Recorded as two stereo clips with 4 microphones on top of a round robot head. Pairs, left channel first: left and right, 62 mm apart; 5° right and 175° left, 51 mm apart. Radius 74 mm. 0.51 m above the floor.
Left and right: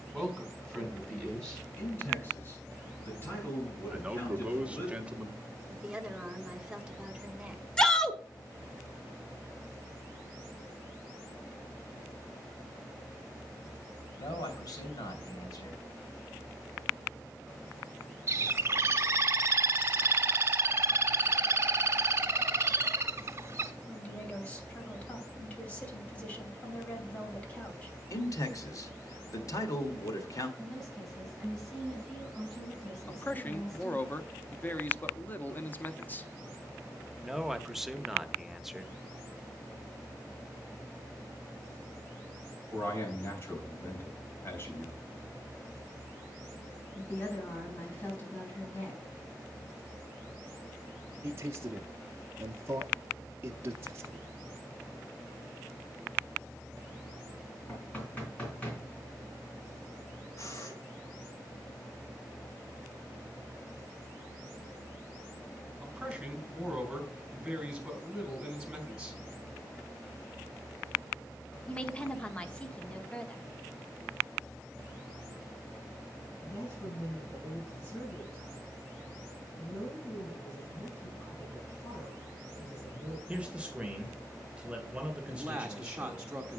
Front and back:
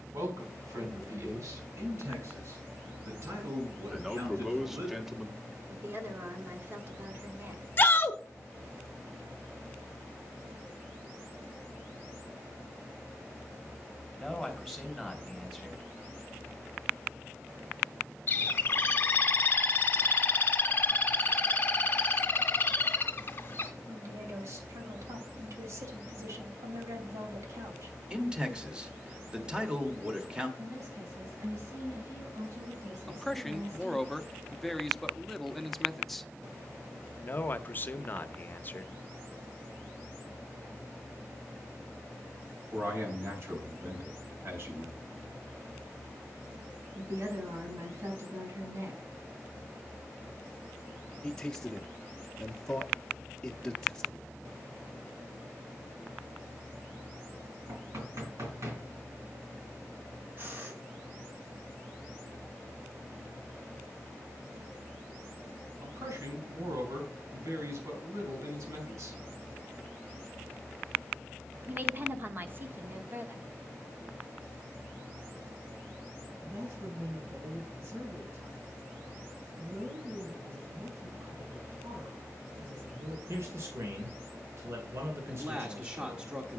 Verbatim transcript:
Welcome, friend of the Eels. In Texas, the title would have counted proposed, for gentlemen. The other arm I felt about her neck. No! No, I presume not, the answer. Diego struggled up into a sitting position on the red velvet couch. In Texas, the title would have counted. Oppression, moreover, varies but little in its methods. No, I presume not, he answered. For I am naturally inventive, as you know. With the other arm, I felt about her neck. He tasted it and thought it detestable. Oppression, moreover, varies but little in its methods. You may depend upon my seeking no further. That were men of the old conservative type. The old rule was as much an object of horror as is a word. Pierce the screen to let one of the constituents. Last, a shot struck in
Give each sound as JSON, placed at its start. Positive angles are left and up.
{"t": 0.1, "sound": "a woman speaking", "azimuth_deg": 170, "distance_m": 4.0}
{"t": 1.8, "sound": "a man speaking", "azimuth_deg": 145, "distance_m": 6.5}
{"t": 3.9, "sound": "a man speaking", "azimuth_deg": -120, "distance_m": 1.2}
{"t": 5.7, "sound": "a woman speaking", "azimuth_deg": -170, "distance_m": 1.9}
{"t": 7.8, "sound": "a shout", "azimuth_deg": 15, "distance_m": 0.8}
{"t": 14.2, "sound": "a man speaking", "azimuth_deg": 85, "distance_m": 3.0}
{"t": 18.3, "sound": "a bird", "azimuth_deg": -50, "distance_m": 0.9}
{"t": 23.9, "sound": "a woman speaking", "azimuth_deg": 155, "distance_m": 3.0}
{"t": 28.1, "sound": "a man speaking", "azimuth_deg": 100, "distance_m": 1.7}
{"t": 30.6, "sound": "a woman speaking", "azimuth_deg": 170, "distance_m": 5.5}
{"t": 33.1, "sound": "a man speaking", "azimuth_deg": 75, "distance_m": 0.7}
{"t": 37.2, "sound": "a man speaking", "azimuth_deg": -10, "distance_m": 0.7}
{"t": 42.7, "sound": "a man speaking", "azimuth_deg": 140, "distance_m": 4.0}
{"t": 47.0, "sound": "a woman speaking", "azimuth_deg": 150, "distance_m": 5.5}
{"t": 51.2, "sound": "a man speaking", "azimuth_deg": -80, "distance_m": 0.8}
{"t": 57.7, "sound": "knocking", "azimuth_deg": 155, "distance_m": 4.0}
{"t": 60.4, "sound": "breathing", "azimuth_deg": 130, "distance_m": 2.0}
{"t": 65.8, "sound": "a man speaking", "azimuth_deg": -170, "distance_m": 3.0}
{"t": 71.7, "sound": "a woman speaking", "azimuth_deg": 155, "distance_m": 1.2}
{"t": 76.4, "sound": "a woman speaking", "azimuth_deg": 140, "distance_m": 5.5}
{"t": 83.3, "sound": "a man speaking", "azimuth_deg": -165, "distance_m": 2.5}
{"t": 85.3, "sound": "a man speaking", "azimuth_deg": -150, "distance_m": 1.3}